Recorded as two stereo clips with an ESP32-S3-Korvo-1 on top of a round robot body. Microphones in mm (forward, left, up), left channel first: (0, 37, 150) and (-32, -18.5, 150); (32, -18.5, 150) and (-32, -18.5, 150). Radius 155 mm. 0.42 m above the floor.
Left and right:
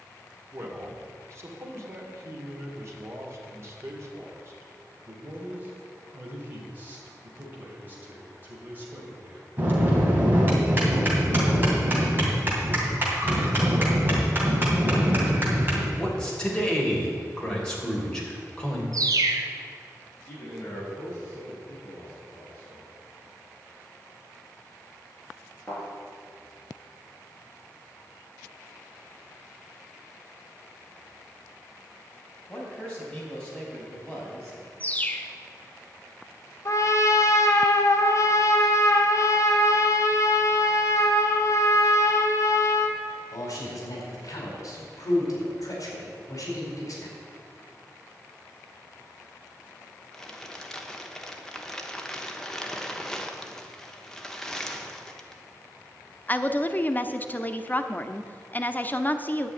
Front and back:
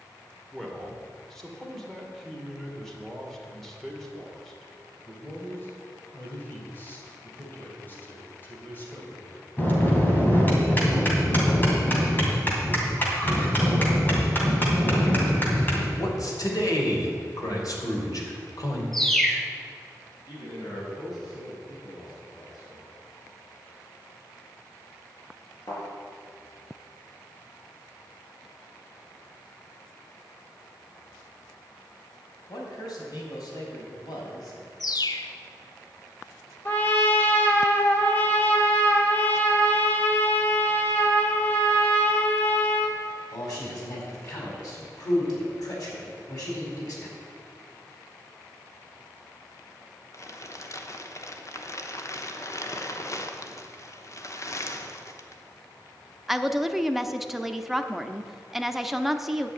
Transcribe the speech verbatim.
Well, suppose that key unit is lost and stays lost. The motive needs the complete state to disintegrate. "What's today?" cried Scrooge, calling. Even in our post-civil people law class. One curse of Negro slavery was all she has left of cowardice, cruelty, treachery, where she didn't expect. I will deliver your message to Lady Throckmorton, and as I shall not see you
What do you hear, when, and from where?
0.5 s a man speaking: 85° right, 2.5 m
5.1 s a man speaking: 60° right, 2.5 m
9.6 s a bell: 60° right, 2.5 m
16.0 s a man speaking: 15° right, 3 m
18.9 s a bird: 85° right, 0.7 m
20.3 s a man speaking: 5° left, 5 m
25.7 s a thud: straight ahead, 4.5 m
32.5 s a man speaking: 15° right, 3.5 m
34.8 s a bird: 5° right, 0.8 m
36.6 s a trumpet: 50° left, 1.4 m
43.3 s a man speaking: 25° left, 4.5 m
50.1 s crumpling: 20° right, 1.1 m
56.3 s a woman speaking: 95° left, 0.9 m